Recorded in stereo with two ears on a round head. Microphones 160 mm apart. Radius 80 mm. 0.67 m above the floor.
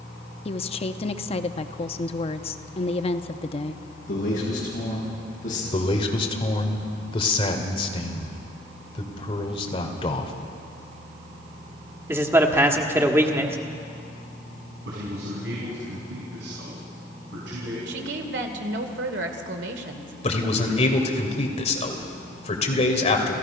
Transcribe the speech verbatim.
He was chafed and excited by Coulson's words and the events of the day. The lace was torn, the, the lace was torn, the satin stained, the pearls knocked off. This is but a passing fit of weakness. But he was unable to complete this sum for two days. She gave vent to no further exclamations. But he was unable to complete this oath. For two days afterward,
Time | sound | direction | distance
0.5 | a woman speaking | 35° left (ahead or behind) | 0.8 m
4.1 | a man speaking | 45° left (ahead or behind) | 9 m
5.7 | a man speaking | 30° left (ahead or behind) | 2.5 m
12.1 | a man speaking | 15° right (ahead or behind) | 1.5 m
14.8 | a man speaking | 70° right (ahead or behind) | 4.5 m
17.9 | a woman speaking | 70° right (ahead or behind) | 2.5 m
20.2 | a man speaking | 35° left (ahead or behind) | 3 m